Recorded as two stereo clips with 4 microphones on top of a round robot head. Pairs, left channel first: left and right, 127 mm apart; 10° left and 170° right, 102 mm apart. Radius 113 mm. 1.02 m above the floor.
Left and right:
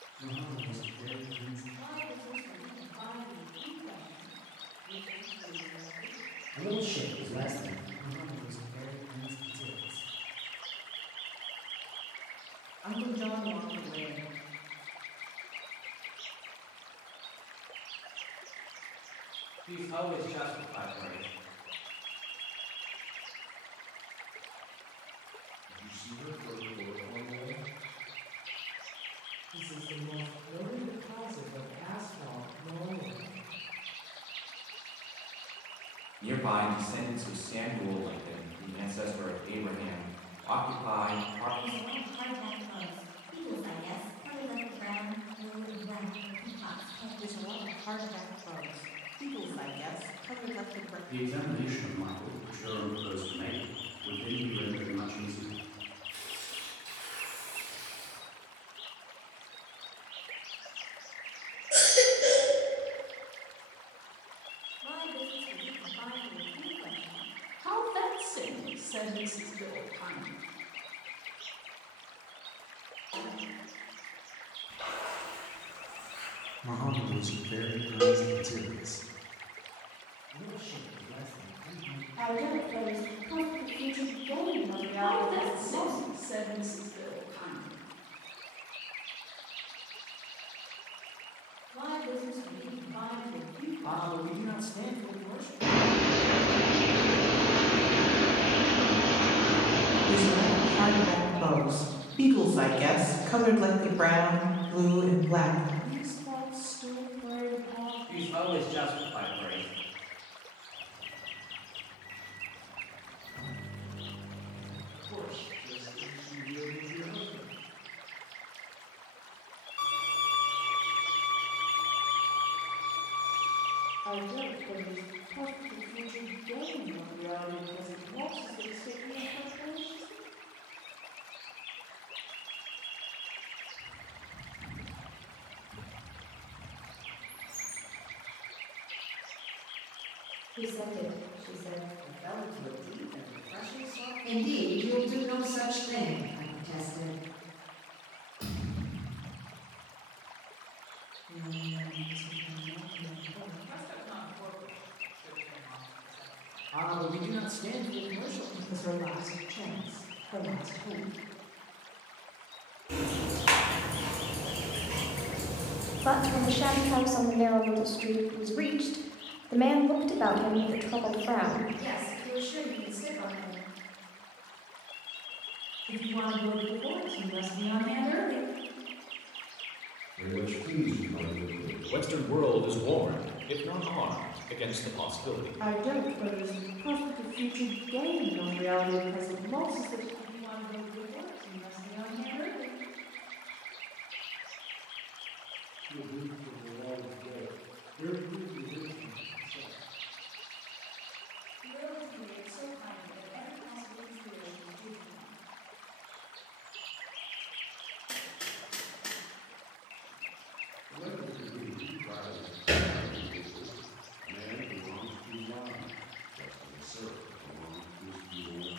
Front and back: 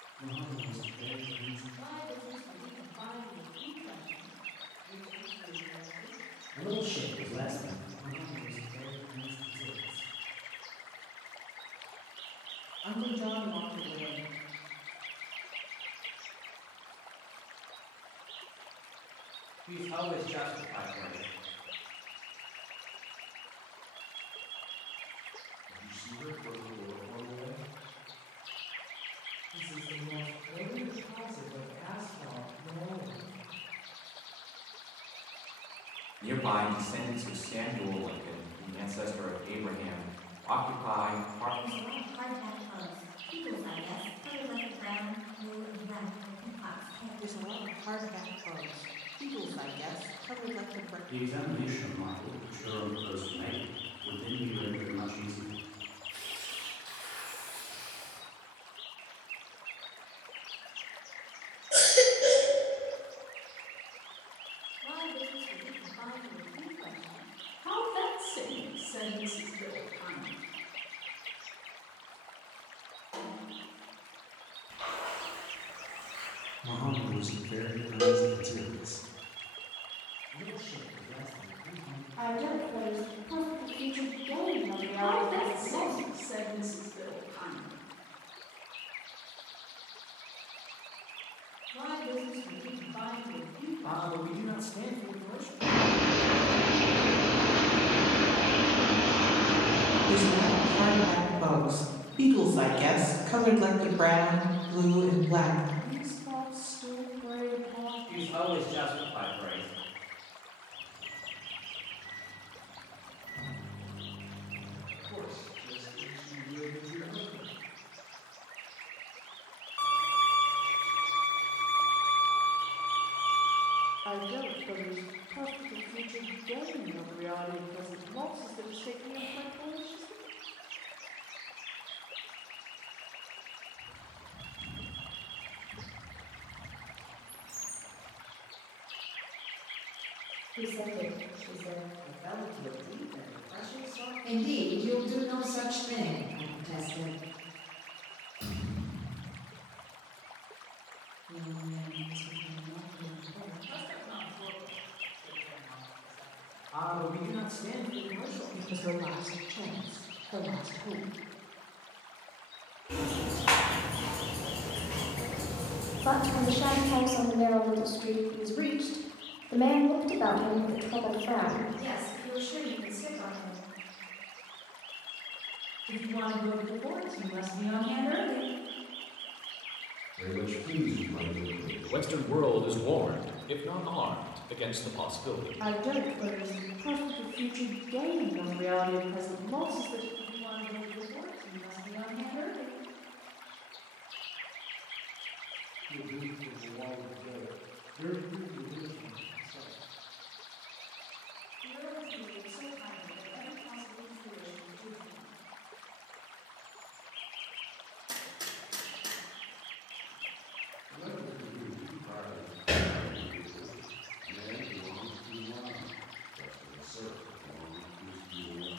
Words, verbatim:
A little shake was last night. Uncle John walked away. He's always justified for it. Did you see her for a little on the way? This is the most early deposit of asphalt known. Nearby, descendants of Samuel Lincoln, the ancestor of Abraham, occupy parking lots. Peoples, I guess, color like brown, blue, and black. There's a lot of hardback clothes. Peoples, I guess, covered up the brick. The examination of Michael, sure and close to me, would then be rendered much easier. How fancy, said Missus Bill kindly. Muhammad was very earnest and serious. Our young place put the future game on the hour. That's nice, said Missus Bill kindly. Why business we need to buy with you? Ah, but we do not stand for the commercial. There's no hardback clothes. Beetles, I guess, colored like the brown, blue, and black. These thoughts still prey upon. He's always justified, brave. Of course, just as you will with your husband. I don't suppose perfectly future game of reality because it losses that are shaking up my consciousness. He said it, she said, I fell into a deep and refreshing slumber. Indeed, you'll do no such thing, I protested. Ah, but we do not stand for the commercial. It was her last chance, her last hope. But when the shabby house on the narrow little street was reached, the man looked about him with a troubled frown. Yes, if you're sure you can stick on him. If you want to go to the courts, you must be on hand early. Very much pleased, my dear. The Western world is warned, if not armed, against the possibility. I don't suppose the prospect of future gain on reality and present loss is that if you want to go to the courts, you must be on hand early. You'll be for the wall of gold. Very good.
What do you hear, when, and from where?
0.2 s a man speaking: 120° right, 1.5 m
1.8 s a woman speaking: 95° right, 1.5 m
6.5 s a man speaking: 90° right, 0.6 m
8.0 s a man speaking: 95° right, 0.7 m
12.8 s a woman speaking: 170° right, 0.8 m
19.7 s a woman speaking: 130° left, 0.9 m
25.7 s a man speaking: 75° right, 1.1 m
29.5 s a woman speaking: 75° right, 0.8 m
36.2 s a man speaking: 130° right, 0.9 m
41.6 s a woman speaking: 120° right, 1.5 m
47.2 s a woman speaking: 155° left, 0.7 m
51.1 s a man speaking: 165° right, 2.0 m
56.1 s tearing paper: 115° right, 1.6 m
61.7 s a baby crying: 135° right, 0.9 m
64.8 s a woman speaking: 30° left, 0.8 m
67.6 s a woman speaking: 30° right, 0.7 m
73.1 s a snare drum: 125° right, 1.1 m
74.7 s a splash: straight behind, 0.9 m
76.6 s a man speaking: 25° left, 0.7 m
78.0 s a cowbell: 170° right, 0.6 m
80.3 s a man speaking: 75° right, 1.1 m
82.2 s a woman speaking: 120° right, 1.9 m
85.0 s a woman speaking: 125° right, 0.8 m
91.7 s a woman speaking: 105° right, 1.6 m
93.8 s a man speaking: 35° left, 0.7 m
95.6 s boiling: 135° right, 1.4 m
100.1 s a woman speaking: 165° right, 0.9 m
105.8 s a woman speaking: 135° right, 1.0 m
108.1 s a woman speaking: 160° right, 1.9 m
110.7 s a microwave: 175° left, 1.5 m
114.9 s a man speaking: 125° right, 1.5 m
119.8 s a violin: 80° left, 0.6 m
124.0 s a woman speaking: 115° left, 0.6 m
129.1 s whispering: 140° right, 1.3 m
133.8 s a bird: 175° right, 0.7 m
140.6 s a woman speaking: straight behind, 1.7 m
142.0 s a man speaking: 105° right, 1.0 m
144.2 s a woman speaking: 115° right, 1.4 m
148.4 s a thud: 160° right, 0.9 m
151.3 s a woman speaking: 170° left, 0.9 m
153.7 s a woman speaking: 165° right, 1.0 m
156.7 s a man speaking: 70° right, 0.6 m
158.5 s a woman speaking: 150° left, 0.7 m
162.9 s ticking: 70° right, 0.8 m
166.1 s a woman speaking: 5° left, 0.8 m
171.8 s a woman speaking: 175° left, 1.5 m
175.9 s a woman speaking: 125° right, 0.9 m
180.2 s a man speaking: 80° right, 1.5 m
181.8 s a man speaking: 50° left, 0.6 m
185.6 s a woman speaking: 145° right, 0.6 m
190.2 s a woman speaking: 170° left, 1.7 m
195.9 s a man speaking: 135° left, 0.8 m
201.6 s a woman speaking: 75° right, 1.4 m
208.1 s a gunshot: 170° left, 0.6 m
210.9 s a man speaking: 150° right, 1.7 m
212.7 s a thud: 85° right, 1.0 m
214.2 s a man speaking: 65° right, 1.0 m